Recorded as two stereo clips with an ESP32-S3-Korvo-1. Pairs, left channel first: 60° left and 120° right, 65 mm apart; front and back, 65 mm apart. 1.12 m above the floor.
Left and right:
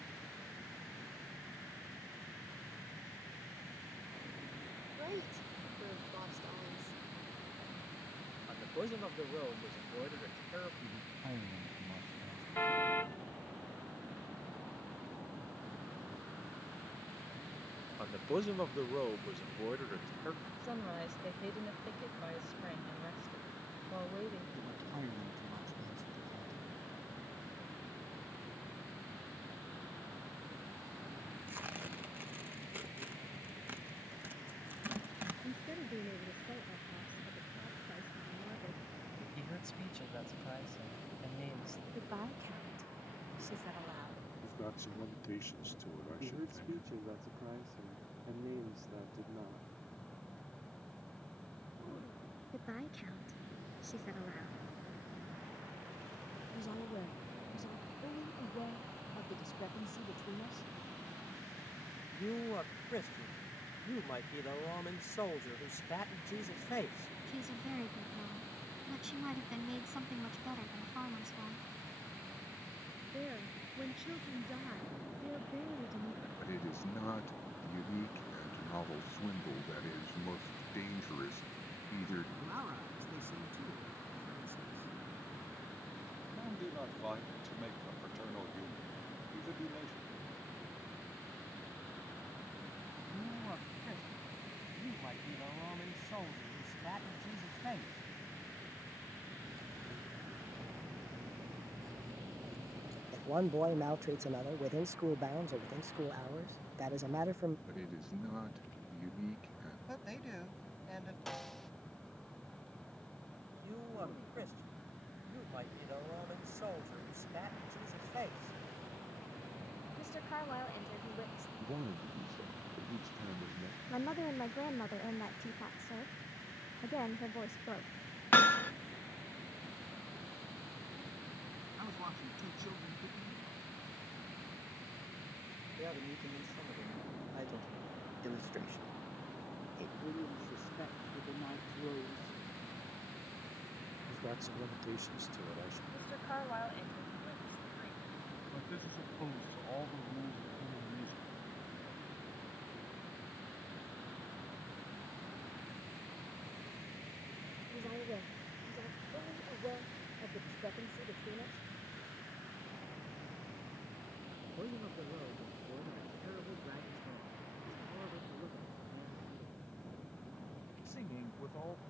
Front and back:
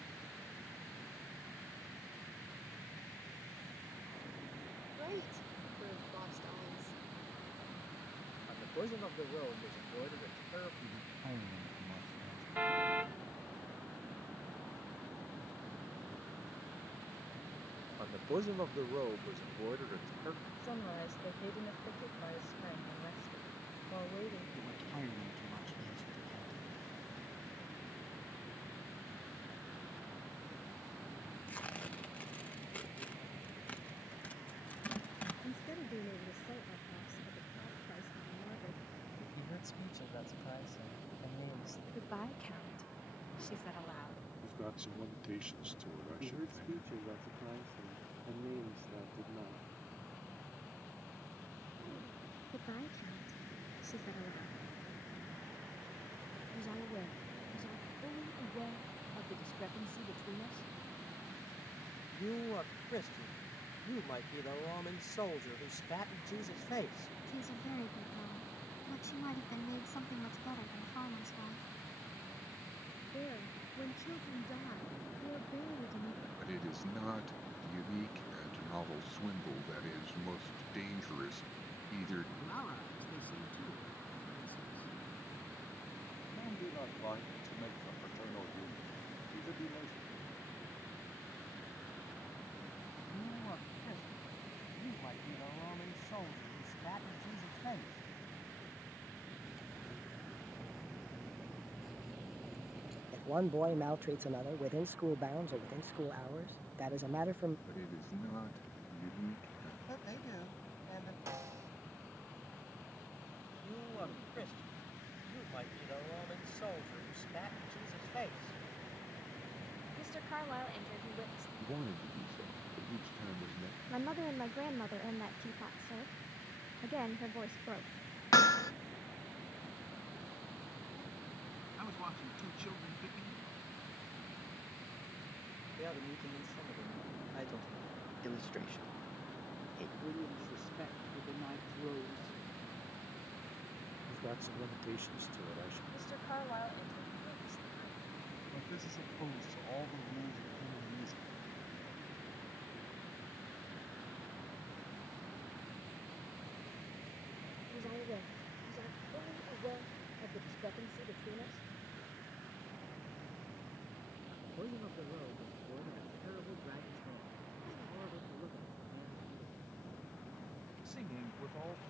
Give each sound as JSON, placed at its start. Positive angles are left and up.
{"t": 5.0, "sound": "a woman speaking", "azimuth_deg": -150}
{"t": 8.5, "sound": "a man speaking", "azimuth_deg": -30}
{"t": 10.8, "sound": "a man speaking", "azimuth_deg": -165}
{"t": 12.6, "sound": "a car horn", "azimuth_deg": 115}
{"t": 18.0, "sound": "a man speaking", "azimuth_deg": 155}
{"t": 20.4, "sound": "a woman speaking", "azimuth_deg": -40}
{"t": 24.5, "sound": "a man speaking", "azimuth_deg": -90}
{"t": 31.5, "sound": "tearing paper", "azimuth_deg": -65}
{"t": 35.4, "sound": "a woman speaking", "azimuth_deg": -50}
{"t": 39.4, "sound": "a man speaking", "azimuth_deg": -20}
{"t": 41.9, "sound": "a woman speaking", "azimuth_deg": -75}
{"t": 44.4, "sound": "a man speaking", "azimuth_deg": 105}
{"t": 46.2, "sound": "a man speaking", "azimuth_deg": -135}
{"t": 52.5, "sound": "a woman speaking", "azimuth_deg": -30}
{"t": 56.5, "sound": "a woman speaking", "azimuth_deg": 70}
{"t": 62.1, "sound": "a man speaking", "azimuth_deg": 15}
{"t": 67.3, "sound": "a woman speaking", "azimuth_deg": -35}
{"t": 73.1, "sound": "a woman speaking", "azimuth_deg": -35}
{"t": 76.4, "sound": "a man speaking", "azimuth_deg": 95}
{"t": 82.4, "sound": "a man speaking", "azimuth_deg": -65}
{"t": 86.3, "sound": "a man speaking", "azimuth_deg": -30}
{"t": 93.1, "sound": "a man speaking", "azimuth_deg": -30}
{"t": 99.3, "sound": "cutlery clinking", "azimuth_deg": -95}
{"t": 103.1, "sound": "a man speaking", "azimuth_deg": -135}
{"t": 107.7, "sound": "a man speaking", "azimuth_deg": -40}
{"t": 109.9, "sound": "a man speaking", "azimuth_deg": -30}
{"t": 111.3, "sound": "a snare drum", "azimuth_deg": 145}
{"t": 113.6, "sound": "a man speaking", "azimuth_deg": -75}
{"t": 120.0, "sound": "a woman speaking", "azimuth_deg": 100}
{"t": 121.6, "sound": "a man speaking", "azimuth_deg": -115}
{"t": 123.9, "sound": "a woman speaking", "azimuth_deg": 110}
{"t": 128.3, "sound": "hammering", "azimuth_deg": 5}
{"t": 131.8, "sound": "a man speaking", "azimuth_deg": -105}
{"t": 135.8, "sound": "a man speaking", "azimuth_deg": -95}
{"t": 138.2, "sound": "a man speaking", "azimuth_deg": -75}
{"t": 140.0, "sound": "a woman speaking", "azimuth_deg": 100}
{"t": 144.1, "sound": "a man speaking", "azimuth_deg": -140}
{"t": 145.9, "sound": "a woman speaking", "azimuth_deg": -5}
{"t": 148.5, "sound": "a man speaking", "azimuth_deg": 0}
{"t": 157.7, "sound": "a woman speaking", "azimuth_deg": -170}
{"t": 164.3, "sound": "a man speaking", "azimuth_deg": -150}
{"t": 170.8, "sound": "a man speaking", "azimuth_deg": 100}